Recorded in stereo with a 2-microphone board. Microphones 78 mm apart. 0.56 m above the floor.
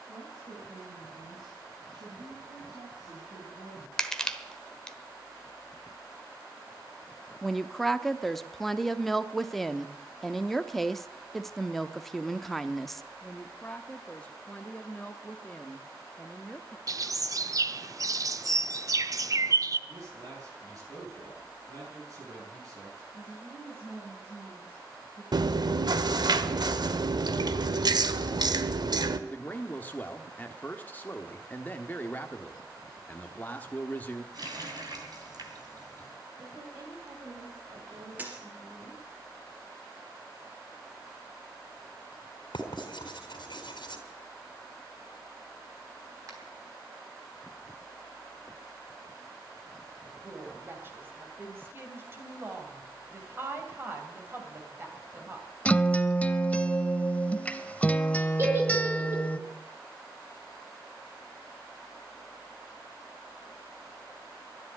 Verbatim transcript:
When you crack it, there's plenty of milk within, and in your case, it's the milk of human kindness. When you crack it, there's plenty of milk within, and in your case... This last disposal, that incident himself... The grain will swell, at first slowly, and then very rapidly, and the flask will resume... Poor wretches have been skinned too long. It is high time the public backed them up.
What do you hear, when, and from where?
0.1 s a woman speaking: 70° right (ahead or behind), 4 m
4.0 s crushing: 10° left (ahead or behind), 1.1 m
7.4 s a woman speaking: 5° left (ahead or behind), 0.7 m
13.2 s a woman speaking: 15° left (ahead or behind), 1.0 m
16.9 s a bird: 45° right (ahead or behind), 0.7 m
19.9 s a man speaking: 50° right (ahead or behind), 6.5 m
23.1 s a woman speaking: 30° right (ahead or behind), 4 m
25.3 s chewing: 60° right (ahead or behind), 0.8 m
29.3 s a man speaking: 20° left (ahead or behind), 1.3 m
34.3 s a running tap: 55° right (ahead or behind), 3 m
36.4 s a woman speaking: 55° right (ahead or behind), 3 m
38.2 s a dropped coin: 20° right (ahead or behind), 3 m
42.5 s writing: 75° left (ahead or behind), 3 m
46.3 s a finger snap: 45° right (ahead or behind), 3.5 m
50.0 s a woman speaking: 30° right (ahead or behind), 3.5 m
55.6 s a guitar: 20° left (ahead or behind), 0.7 m
58.4 s a giggle: 35° right (ahead or behind), 4 m